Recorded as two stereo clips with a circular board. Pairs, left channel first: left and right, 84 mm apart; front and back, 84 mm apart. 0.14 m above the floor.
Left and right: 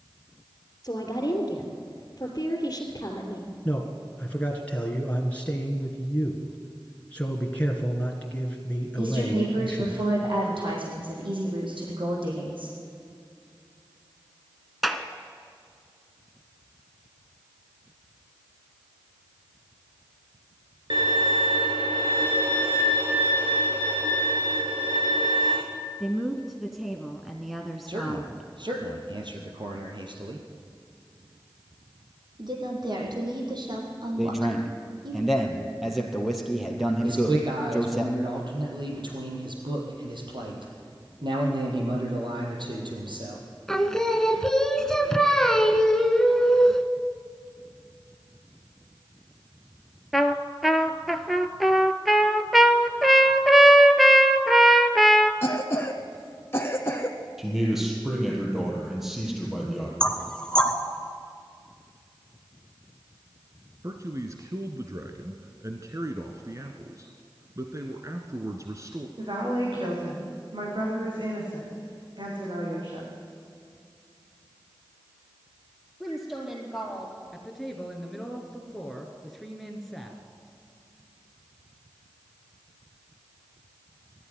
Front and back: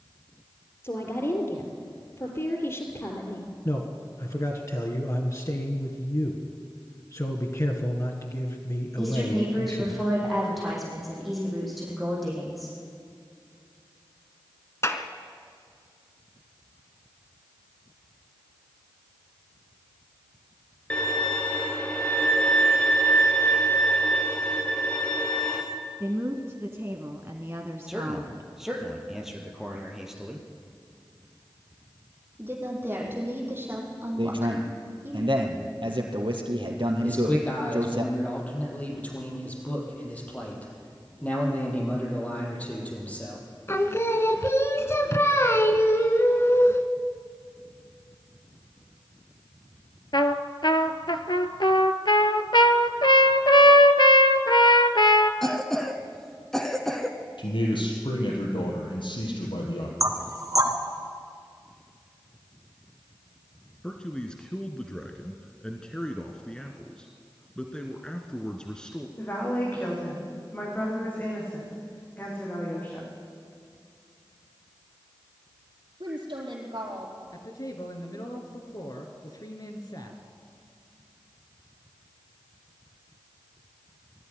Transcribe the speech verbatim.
So I got in again, for fear he should come at me. No, I forgot to tell you I'm staying with you. So be careful not to give me away too Newspapers were soon. full of advertisements of easy routes to the gold diggings. They moved to the table, and the others Certainly, followed. certainly, answered the coroner hastily. You did not dare to leave the shelf They unlocked. drank, You- and then, as if the whiskey had done him His good, quick eyes Joe said, wandered alternately between his book and his plate. Now and then he muttered a line or two to himself. I'm gonna be surprised. She made a spring at her daughter and seized her by the arm. Hercules killed the dragon and carried off the apples, but they were afterwards restored. The valet killed him. My brother is innocent, answered Alyosha. Brimstone and gall. At the table in the middle of the floor, the three men sat.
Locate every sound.
0.8 s a woman speaking: 45° left, 2.5 m
3.6 s a man speaking: 25° left, 2 m
9.0 s a woman speaking: 90° right, 5.5 m
14.8 s a clap: straight ahead, 1.3 m
20.9 s a violin: 80° right, 3.5 m
26.0 s a woman speaking: 175° right, 1.3 m
27.9 s a man speaking: 95° right, 3 m
32.4 s a woman speaking: 115° right, 5 m
34.2 s a man speaking: straight behind, 3 m
37.0 s a man speaking: 75° right, 5 m
43.7 s singing: 10° left, 1.2 m
50.1 s a trumpet: straight ahead, 0.9 m
55.4 s a cough: 80° left, 1.3 m
57.4 s a man speaking: 5° right, 4 m
60.0 s knocking: 165° left, 1.8 m
63.8 s a man speaking: 75° right, 1.4 m
69.2 s a woman speaking: 70° right, 9 m
76.0 s a woman speaking: straight behind, 4 m
77.3 s a man speaking: straight ahead, 2.5 m